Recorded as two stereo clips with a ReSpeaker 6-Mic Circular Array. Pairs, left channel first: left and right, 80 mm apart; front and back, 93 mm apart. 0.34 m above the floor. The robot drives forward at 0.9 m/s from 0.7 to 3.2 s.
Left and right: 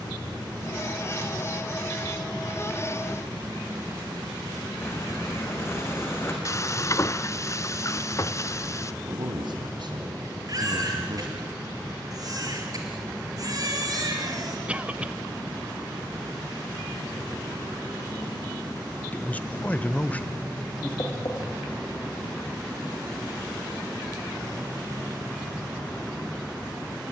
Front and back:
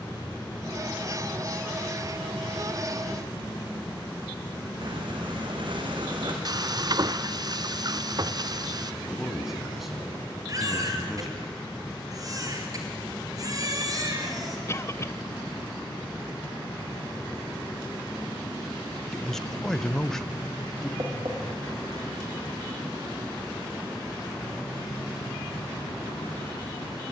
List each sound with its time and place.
4.8 s breathing: 150° left, 4.5 m
6.5 s frying: 140° left, 0.6 m
9.0 s a man speaking: 95° right, 2.5 m
10.5 s a baby crying: 130° right, 4 m
14.7 s a cough: 25° right, 1.0 m
19.1 s a man speaking: 75° left, 1.0 m
21.0 s tapping: 135° left, 5 m